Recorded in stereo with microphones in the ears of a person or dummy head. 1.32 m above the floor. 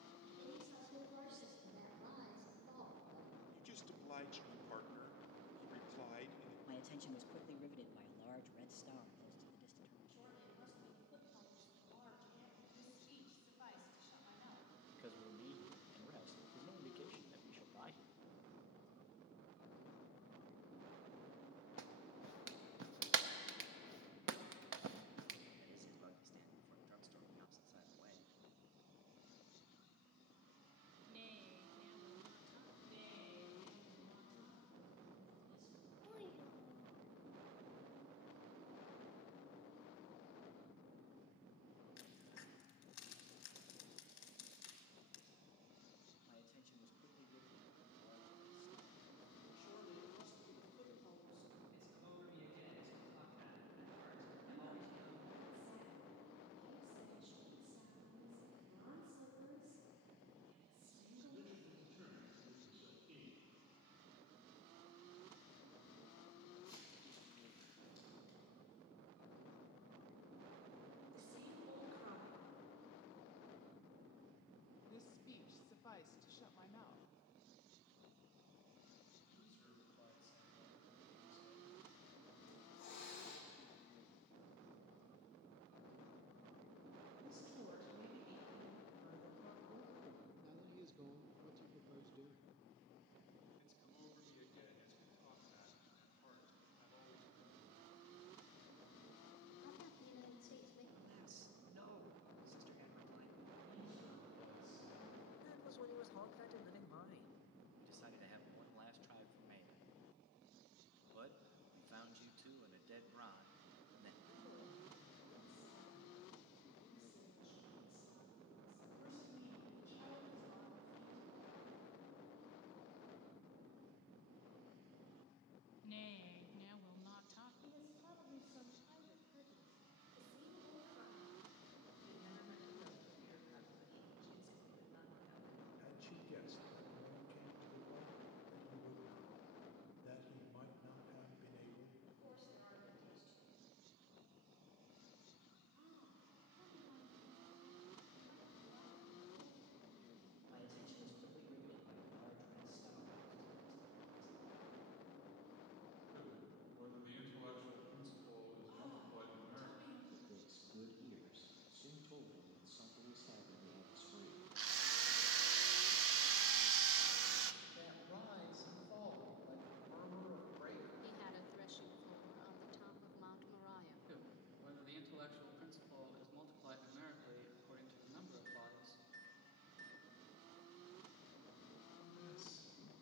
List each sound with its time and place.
0.2 s a woman speaking: 45° right (ahead or behind), 4 m
1.6 s a woman speaking: 45° right (ahead or behind), 4.5 m
3.5 s a man speaking: 35° left (ahead or behind), 0.6 m
6.7 s a man speaking: 35° left (ahead or behind), 0.6 m
10.1 s a woman speaking: 5° left (ahead or behind), 4 m
12.7 s a woman speaking: 45° left (ahead or behind), 3.5 m
14.9 s a man speaking: 15° right (ahead or behind), 0.8 m
21.8 s a clap: 75° right (ahead or behind), 0.6 m
25.6 s a man speaking: 65° right (ahead or behind), 1.0 m
31.1 s a woman speaking: 35° right (ahead or behind), 1.0 m
32.8 s a woman speaking: 65° right (ahead or behind), 5.5 m
36.0 s a child speaking: 5° left (ahead or behind), 0.7 m
42.0 s a crack: 65° left (ahead or behind), 1.4 m
46.3 s a man speaking: 35° left (ahead or behind), 0.7 m
49.6 s a woman speaking: 15° left (ahead or behind), 3.5 m
51.7 s a man speaking: 65° right (ahead or behind), 7.5 m
54.4 s a woman speaking: 80° right, 3 m
61.2 s a man speaking: 85° right, 4 m
66.7 s crumpling: 55° right (ahead or behind), 3.5 m
71.1 s a woman speaking: 65° right (ahead or behind), 4 m
74.9 s a woman speaking: 15° left (ahead or behind), 0.7 m
79.3 s a man speaking: centre (ahead or behind), 5 m
82.5 s a hiss: 30° left (ahead or behind), 3 m
87.2 s a woman speaking: 50° right (ahead or behind), 2.5 m
90.4 s a man speaking: 15° right (ahead or behind), 0.6 m
93.6 s a man speaking: 30° left (ahead or behind), 2 m
99.6 s a woman speaking: 60° left (ahead or behind), 0.8 m
101.0 s a man speaking: 85° right, 1.3 m
103.6 s a man speaking: 20° right (ahead or behind), 7 m
105.4 s a man speaking: 80° left, 0.6 m
107.8 s a man speaking: 75° right (ahead or behind), 0.9 m
114.2 s a woman speaking: 15° left (ahead or behind), 4 m
119.0 s a woman speaking: 65° right (ahead or behind), 6 m
125.8 s a woman speaking: 75° left (ahead or behind), 0.7 m
127.6 s a woman speaking: 20° right (ahead or behind), 1.0 m
130.2 s a woman speaking: 75° right (ahead or behind), 4.5 m
132.0 s a woman speaking: 15° left (ahead or behind), 4 m
135.8 s a man speaking: 60° left (ahead or behind), 1.1 m
142.1 s a woman speaking: 45° right (ahead or behind), 6.5 m
145.8 s a woman speaking: 70° right (ahead or behind), 2 m
150.5 s a man speaking: 20° right (ahead or behind), 4.5 m
156.1 s a man speaking: 55° right (ahead or behind), 4.5 m
158.7 s a woman speaking: 10° right (ahead or behind), 4.5 m
160.1 s a man speaking: 30° right (ahead or behind), 1.1 m
164.6 s a drill: 70° right (ahead or behind), 0.6 m
167.6 s a woman speaking: 35° left (ahead or behind), 3 m
171.0 s a woman speaking: 60° left (ahead or behind), 0.8 m
174.1 s a man speaking: 70° right (ahead or behind), 2 m
178.4 s a microwave: 60° right (ahead or behind), 1.4 m
182.0 s a man speaking: 70° left (ahead or behind), 1.4 m